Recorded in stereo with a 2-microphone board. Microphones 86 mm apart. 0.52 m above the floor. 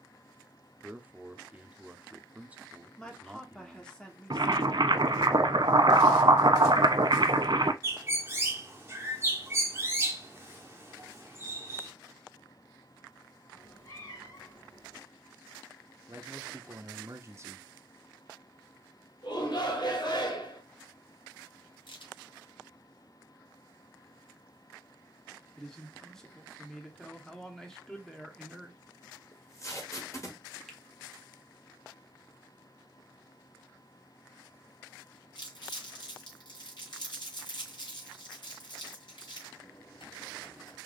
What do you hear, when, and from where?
0.8 s a man speaking: 15° right (ahead or behind), 0.8 m
3.0 s a woman speaking: 10° left (ahead or behind), 1.4 m
4.3 s boiling: 60° right (ahead or behind), 0.7 m
7.8 s a bird: 30° right (ahead or behind), 1.5 m
13.5 s a cat meowing: 40° left (ahead or behind), 3 m
16.1 s a man speaking: 35° right (ahead or behind), 0.8 m
19.2 s a shout: 60° left (ahead or behind), 1.9 m
21.9 s a crack: 80° left, 2.5 m
25.6 s a man speaking: 5° left (ahead or behind), 1.3 m
29.3 s tape being pulled: 35° left (ahead or behind), 1.8 m
30.7 s a finger snap: centre (ahead or behind), 1.3 m
35.4 s crumpling: 60° left (ahead or behind), 3 m
39.6 s typing on a keyboard: 75° left (ahead or behind), 2 m